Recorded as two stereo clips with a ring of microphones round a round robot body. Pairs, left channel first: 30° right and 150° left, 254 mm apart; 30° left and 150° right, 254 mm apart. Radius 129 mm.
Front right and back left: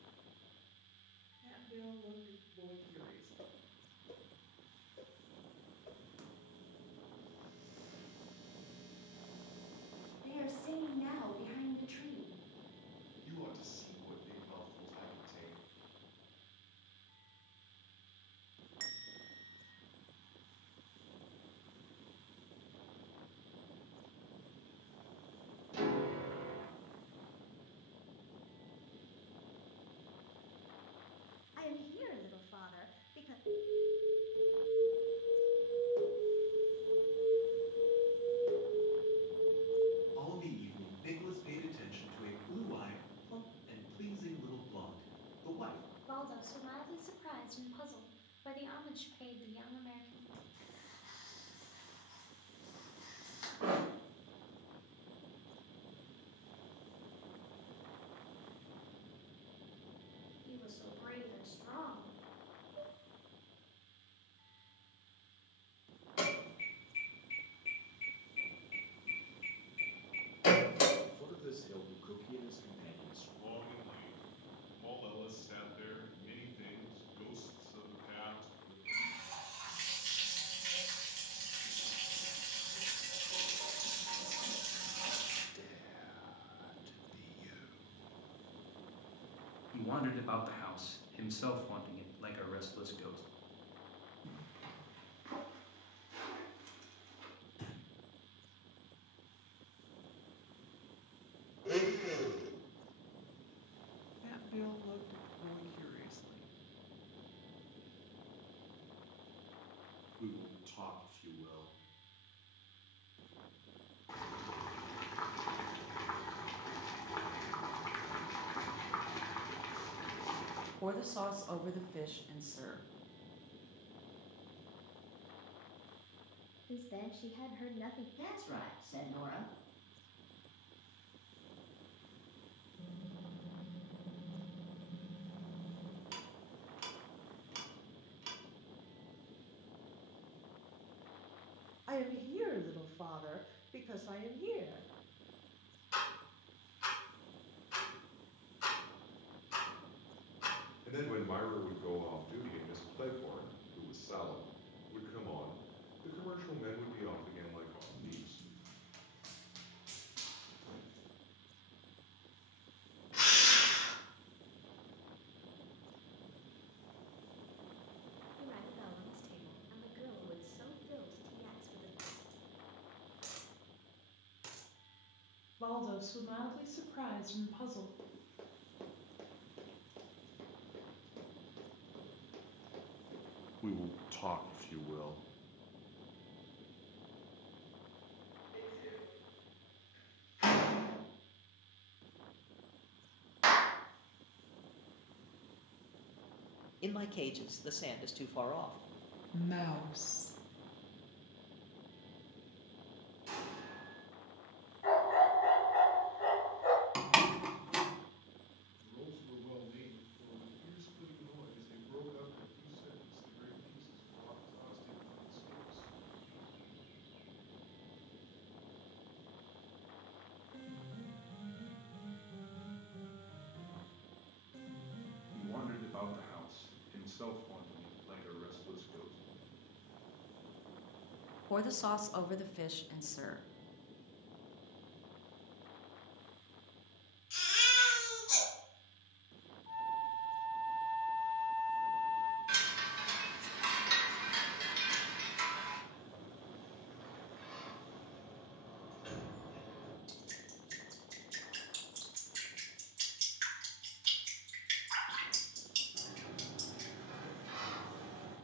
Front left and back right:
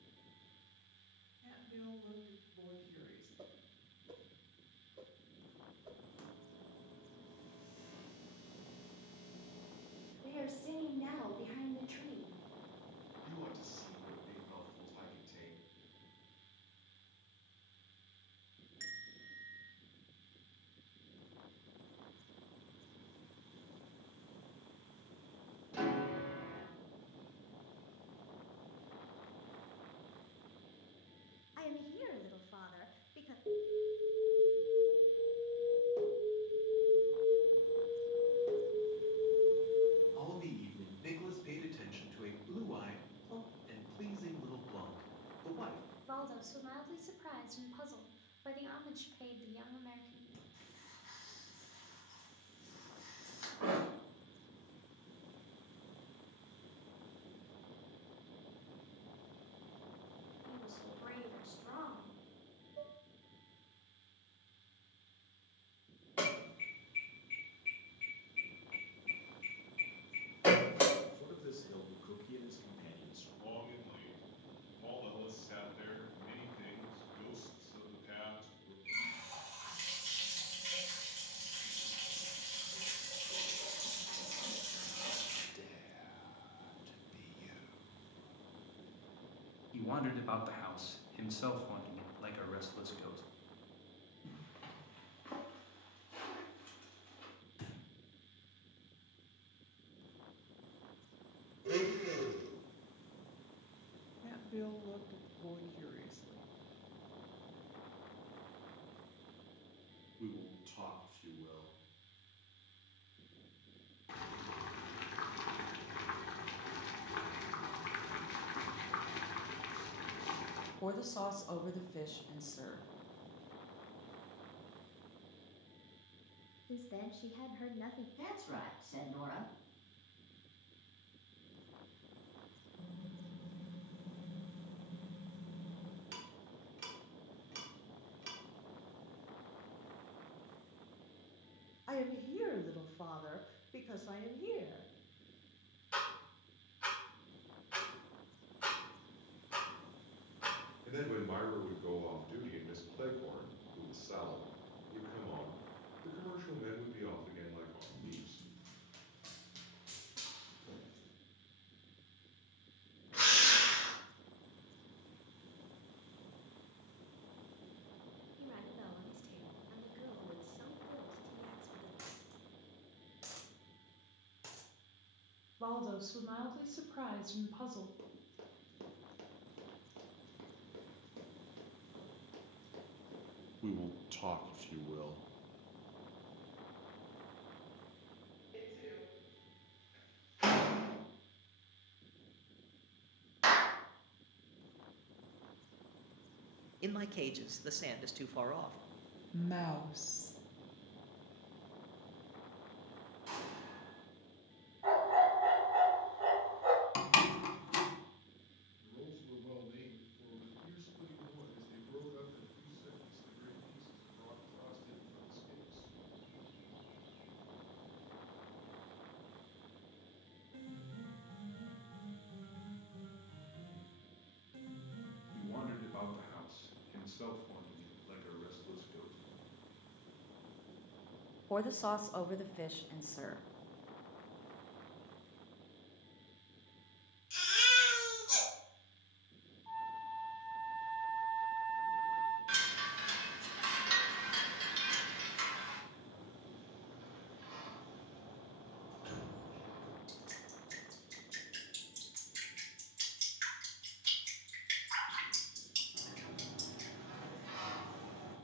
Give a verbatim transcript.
Ja, heel mooi geweest. They are singing now behind the tree. You ought to see what big mouthfuls I can take. I am here, little father, because... All the evening, Nicholas paid attention to a blue-eyed, plump, and pleasing little blonde, the wife. Valda was so mildly surprised and puzzled by the homage paid the young American. He was so brave and strong. At the foot of this hill were Cookie and his companions. Long indeed. While Ellis sat there, many things, ghosts of the past, were... Dare to be you. He wandered about the house, himself haunting it like a restless ghost. Aunt Bill looked at the boy curiously. We won't talk if you will. Pour the sauce over the fish and serve. Since then, she had heard nothing. That's right, said Nora. I am here, little father, because I am here. And then when Myra would go off duty and Miss Cleghorn, who was Salad, would come on, the commercial men would be off again like thieves. He rang a bell on his table, and the girl who had so filled T X with a... Valda was mildly surprised and puzzled. We won't talk if you will. In my cages, the sand is too far off. Mouse. The rolls were well made, for with an ear-splitting noise they broke up in a few seconds the very pieces of rock tossed in from the slopes. He wandered about the house, himself haunting it like a restless ghost. Pour the sauce over the fish and serve.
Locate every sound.
1.4 s a woman speaking: 155° right, 2.0 m
3.4 s a whoosh: 80° right, 0.5 m
6.2 s a microwave: 100° left, 1.8 m
10.2 s a woman speaking: 50° right, 3 m
13.2 s a man speaking: 5° right, 3.5 m
18.8 s a bell: 130° left, 0.6 m
25.7 s a piano: 125° left, 4 m
31.6 s a woman speaking: straight ahead, 0.7 m
33.5 s an alarm: 145° left, 2.5 m
40.1 s a man speaking: 60° right, 3 m
46.1 s a woman speaking: 85° right, 1.0 m
50.3 s breathing: 10° right, 4 m
53.6 s a thud: 170° right, 2.0 m
60.5 s a woman speaking: 5° left, 2 m
62.8 s dishes clattering: 160° right, 1.0 m
66.2 s an alarm: 55° right, 3 m
71.0 s a man speaking: 40° left, 1.2 m
73.4 s a man speaking: 20° right, 1.7 m
78.8 s a running tap: 145° left, 2 m
85.5 s whispering: 20° right, 0.8 m
89.7 s a man speaking: 5° left, 1.1 m
94.2 s a zipper: 115° left, 1.8 m
97.6 s breathing: 25° left, 0.7 m
101.7 s a blender: 120° right, 0.9 m
104.2 s a woman speaking: 50° right, 0.6 m
110.2 s a man speaking: 150° left, 2 m
114.1 s boiling: 40° left, 0.6 m
120.8 s a woman speaking: 80° left, 0.7 m
126.7 s a woman speaking: 15° left, 0.5 m
128.2 s a woman speaking: 5° left, 3 m
132.8 s typing on a keyboard: 10° left, 1.3 m
136.1 s ticking: 160° left, 1.5 m
141.9 s a woman speaking: 90° left, 0.8 m
145.9 s ticking: 55° right, 1.3 m
150.8 s a man speaking: 90° right, 1.9 m
157.8 s running footsteps: straight behind, 3 m; by 161.1 s 115° left, 3 m
163.1 s a drill: 55° right, 3.5 m
168.4 s a woman speaking: straight behind, 1.2 m
172.0 s a dropped coin: 130° left, 1.3 m
175.6 s a woman speaking: 85° right, 0.9 m
178.0 s running footsteps: 100° right, 1.5 m; by 183.3 s 170° left, 3 m
183.6 s a man speaking: 105° right, 0.5 m
188.5 s a door slam: 60° right, 2.5 m
193.4 s a clap: 170° left, 1.1 m
196.8 s a man speaking: 100° right, 0.5 m
199.3 s a woman speaking: 40° right, 0.6 m
203.3 s an explosion: 155° right, 2 m
204.8 s a dog barking: 85° right, 2 m
206.9 s a door slam: 65° left, 0.9 m
208.8 s a man speaking: 150° left, 3.5 m
215.7 s a bird: 175° left, 1.7 m
220.5 s a piano: 160° right, 1.6 m
225.3 s a man speaking: 75° left, 1.3 m
231.5 s a woman speaking: 55° right, 0.5 m
237.3 s a baby crying: 30° right, 3.5 m
239.7 s a flute: 55° right, 1.0 m
242.5 s a chime: 170° right, 1.4 m
245.9 s a sliding door: 115° right, 1.5 m
250.1 s dripping: 160° left, 4 m
255.9 s a sliding door: 175° right, 1.7 m